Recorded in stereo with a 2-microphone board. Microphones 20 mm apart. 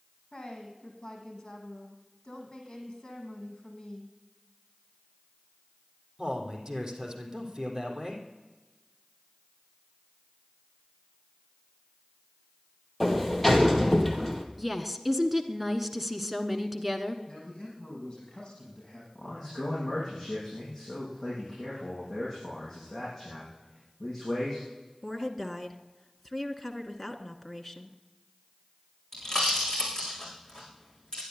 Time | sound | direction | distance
0.3 | a woman speaking | 55° left (ahead or behind) | 5 m
6.2 | a man speaking | 25° right (ahead or behind) | 4 m
13.0 | a sliding door | 10° left (ahead or behind) | 2 m
14.6 | a woman speaking | 10° right (ahead or behind) | 1.2 m
17.3 | a man speaking | 50° left (ahead or behind) | 5.5 m
19.1 | a man speaking | 15° left (ahead or behind) | 6.5 m
25.0 | a woman speaking | 10° left (ahead or behind) | 1.5 m
29.1 | a pop | 35° left (ahead or behind) | 6.5 m